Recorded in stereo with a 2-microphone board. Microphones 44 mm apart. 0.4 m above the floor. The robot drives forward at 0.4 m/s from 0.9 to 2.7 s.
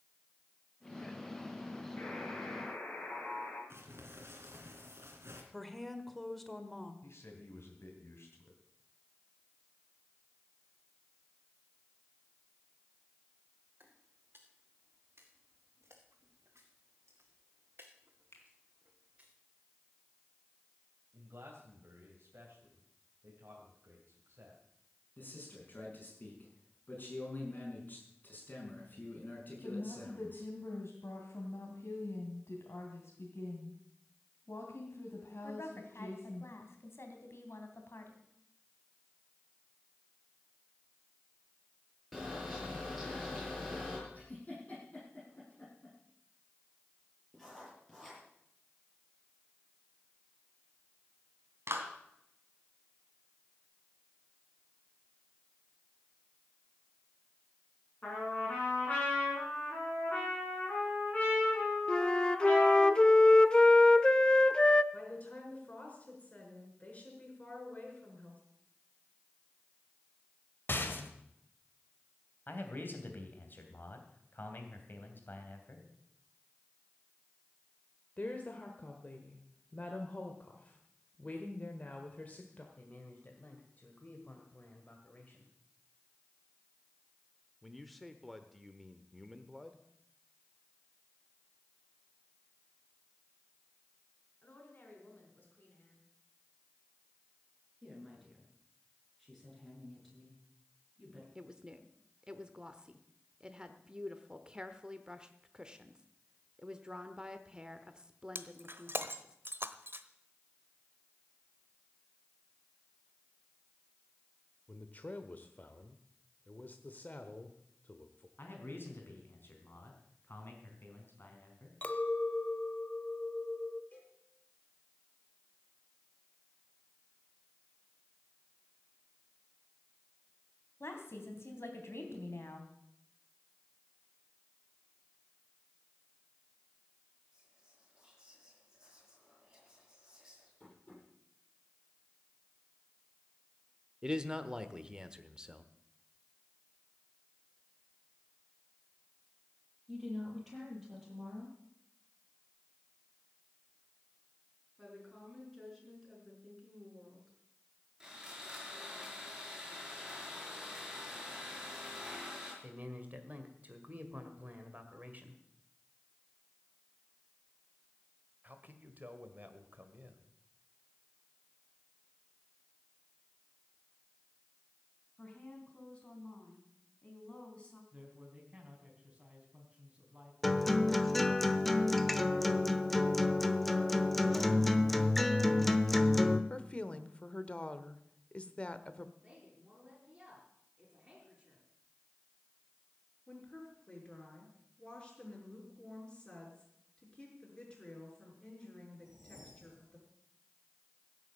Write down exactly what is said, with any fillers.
Her hand closed on Mom. He said he was a bit used to it. In Glastonbury especially, they taught with great success. The sister tried to speak, but she only managed to stammer a few inarticulate sounds. The timbers brought from Mount Pelion did Argus begin. Walking through the palace but Rufford hadn't at last consented to be one of the party. They should be far away from Helm. I have reason to be, answered Maud, calming her feelings by an effort. There is the Harkov lady, Madame Holocaust, waiting there now with her sick dog. They managed at length to agree upon a plan of operation. When you say blood, do you mean human blood? An ordinary woman was Queen Anne. Here, my dear, she said, handing it to me. You better. It was new. It was glossy. It had beautiful, carefully brushed cushions. It was drawn by a pair of splendid-looking horses. When the trail was found, there was the saddle to look for. I have reason to be, answered Maud, calming her feelings by an effort. Last season seems like a dream to me now. It is not likely, he answered himself. You do not return till tomorrow? By the common judgment of the thinking world. They managed at length to agree upon a plan of operation. How can you tell when that will come in? Her hand closed on mine. A low sound. Therefore, they cannot exercise functions of life. Her feeling for her daughter is that of a. They didn't want to let me up. It's a handkerchief. When perfectly dry, wash them in lukewarm suds to keep the vitriol from injuring the texture of the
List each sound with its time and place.
2.0 s a buzzer: 40° left (ahead or behind), 6 m
3.7 s crumpling: 70° right (ahead or behind), 2.5 m
5.5 s a woman speaking: 5° left (ahead or behind), 1.5 m
7.0 s a man speaking: 70° left (ahead or behind), 2.5 m
13.8 s footsteps: 55° right (ahead or behind), 5.5 m; by 19.3 s 25° right (ahead or behind), 4 m
18.3 s a finger snap: 75° left (ahead or behind), 3.5 m
21.1 s a man speaking: 60° right (ahead or behind), 2.5 m
25.2 s a man speaking: 45° left (ahead or behind), 5.5 m
29.6 s a woman speaking: 70° left (ahead or behind), 2.5 m
35.4 s a woman speaking: 70° left (ahead or behind), 2.5 m
42.1 s a camera shutter: centre (ahead or behind), 7 m
44.1 s a giggle: 35° left (ahead or behind), 9.5 m
47.3 s writing: 10° left (ahead or behind), 8.5 m
51.7 s a clap: 70° right (ahead or behind), 2.5 m
58.0 s a trumpet: 35° left (ahead or behind), 10 m
61.9 s a flute: 20° left (ahead or behind), 0.7 m
64.9 s a woman speaking: 30° left (ahead or behind), 5.5 m
70.7 s a rattle: 50° left (ahead or behind), 1.6 m
72.5 s a man speaking: 45° left (ahead or behind), 3 m
78.2 s a woman speaking: 35° left (ahead or behind), 1.7 m
82.8 s a man speaking: 35° left (ahead or behind), 1.9 m
87.6 s a man speaking: centre (ahead or behind), 0.9 m
94.4 s a woman speaking: 45° left (ahead or behind), 4.5 m
97.8 s a woman speaking: 5° left (ahead or behind), 7.5 m
101.3 s a woman speaking: 20° right (ahead or behind), 0.9 m
108.3 s breaking glass: 60° right (ahead or behind), 0.9 m
114.7 s a man speaking: 40° left (ahead or behind), 1.0 m
118.4 s a man speaking: 55° left (ahead or behind), 3.5 m
121.8 s a clink: 30° left (ahead or behind), 1.0 m
123.9 s a cowbell: 35° left (ahead or behind), 8.5 m
130.8 s a woman speaking: 70° left (ahead or behind), 3.5 m
137.3 s whispering: 10° right (ahead or behind), 7.5 m
140.6 s tapping: 30° left (ahead or behind), 9.5 m
144.0 s a man speaking: 20° right (ahead or behind), 1.0 m
149.9 s a woman speaking: centre (ahead or behind), 9.5 m
154.8 s a woman speaking: centre (ahead or behind), 6.5 m
158.0 s sawing: 10° right (ahead or behind), 7 m
162.6 s a man speaking: 40° right (ahead or behind), 1.8 m
168.4 s a man speaking: 45° right (ahead or behind), 1.5 m
175.2 s a woman speaking: 30° left (ahead or behind), 3.5 m
177.9 s a man speaking: 25° right (ahead or behind), 4 m
180.4 s a guitar: centre (ahead or behind), 0.9 m
186.5 s a woman speaking: 25° left (ahead or behind), 1.0 m
189.2 s a woman speaking: 20° right (ahead or behind), 6 m
193.3 s a woman speaking: 20° left (ahead or behind), 5.5 m
199.0 s a whoosh: 10° right (ahead or behind), 7 m